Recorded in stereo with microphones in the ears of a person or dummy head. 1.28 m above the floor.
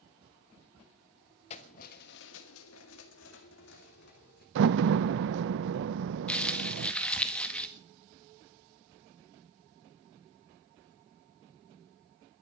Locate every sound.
1.5 s keys jangling: 40° left (ahead or behind), 1.5 m; by 4.5 s 60° left (ahead or behind), 3.5 m
4.5 s a door slam: 65° right (ahead or behind), 0.6 m
6.3 s crumpling: 10° left (ahead or behind), 1.7 m